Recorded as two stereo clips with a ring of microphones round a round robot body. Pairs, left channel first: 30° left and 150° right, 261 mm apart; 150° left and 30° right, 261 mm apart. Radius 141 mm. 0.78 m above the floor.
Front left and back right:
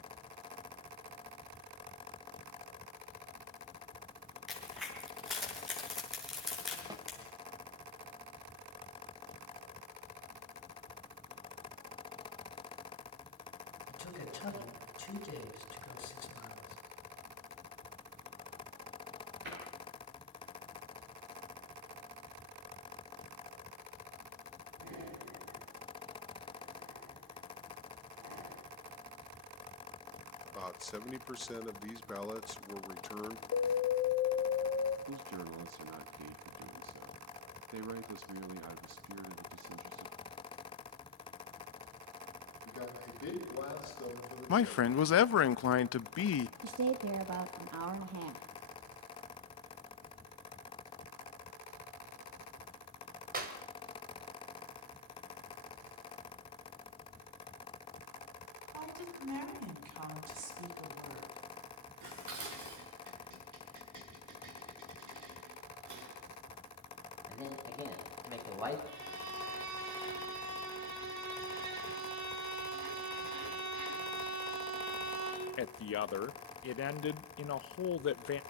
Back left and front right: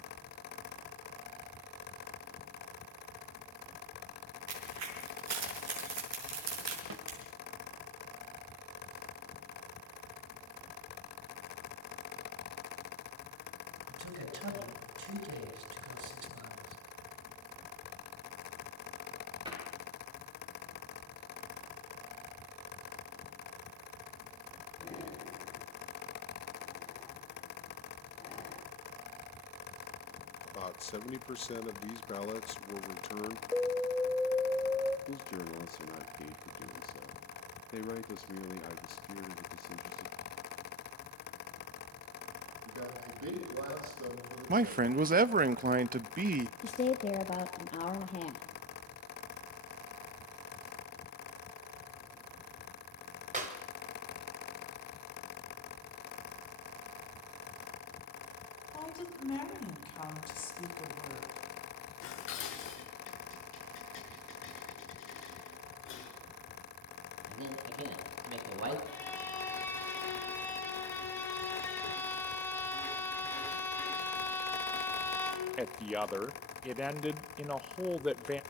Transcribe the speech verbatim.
It took a Tuggy two days to go six miles. About seventy percent of these ballots were returned. These journalists are not paid for doing so. They write this merely out of the spirit of the decision. My friend was ever inclined to be. He stayed there about an hour and a half. How did Marion come to speak a word? And then again, make a light. At the other, it ended in a hole that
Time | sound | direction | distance
4.5 | a crack | 60° right | 5.5 m
6.9 | a snare drum | 75° right | 1.6 m
13.9 | a man speaking | 20° right | 8.5 m
19.4 | a cupboard door | 100° right | 9.5 m
24.8 | breathing | 140° right | 4 m
30.4 | a man speaking | 120° left | 0.9 m
33.5 | an alarm | 60° left | 1.6 m
35.1 | a man speaking | 155° right | 0.9 m
42.6 | a man speaking | 15° right | 5 m
44.5 | a man speaking | 20° left | 0.6 m
46.6 | a woman speaking | 145° right | 1.2 m
53.3 | a clap | 90° right | 3 m
58.7 | a woman speaking | 140° right | 5.5 m
62.0 | dishes clattering | 165° right | 7.5 m
67.3 | a man speaking | 70° right | 6 m
68.9 | a violin | 130° right | 7 m
75.6 | a man speaking | 55° left | 0.7 m